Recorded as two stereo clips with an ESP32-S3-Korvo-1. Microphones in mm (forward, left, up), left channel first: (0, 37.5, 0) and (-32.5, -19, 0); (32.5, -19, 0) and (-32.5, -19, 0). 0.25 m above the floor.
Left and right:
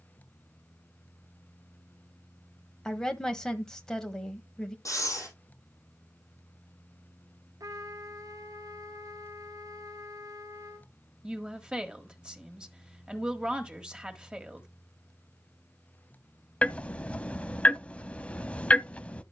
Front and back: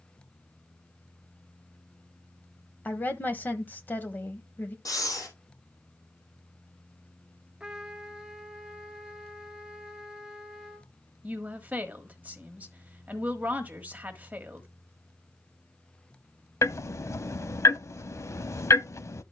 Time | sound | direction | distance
2.9 | a woman speaking | 10° right | 1.2 m
4.8 | breathing | 25° left | 2.5 m
7.6 | a trumpet | 100° right | 1.1 m
11.2 | a woman speaking | 170° right | 1.3 m
16.6 | ticking | 5° right | 0.6 m